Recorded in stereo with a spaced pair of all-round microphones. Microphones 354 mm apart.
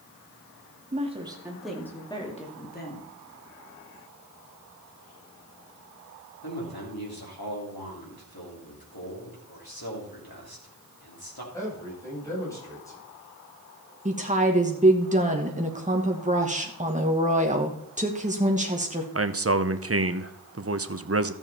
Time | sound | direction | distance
0.9 | a woman speaking | 20° right (ahead or behind) | 2.5 m
6.4 | a man speaking | 85° left | 3 m
11.5 | a man speaking | 10° left (ahead or behind) | 7.5 m
14.1 | a woman speaking | 20° right (ahead or behind) | 1.2 m
19.1 | a man speaking | 40° right (ahead or behind) | 0.7 m